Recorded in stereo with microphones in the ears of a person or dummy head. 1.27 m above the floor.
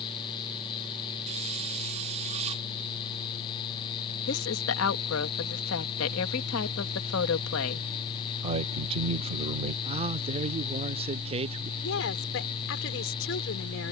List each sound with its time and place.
1.3 s a hiss: 35° right (ahead or behind)
4.3 s a woman speaking: 85° left
8.4 s a man speaking: 35° right (ahead or behind)
9.8 s a man speaking: 30° right (ahead or behind)
11.8 s a woman speaking: 65° left (ahead or behind)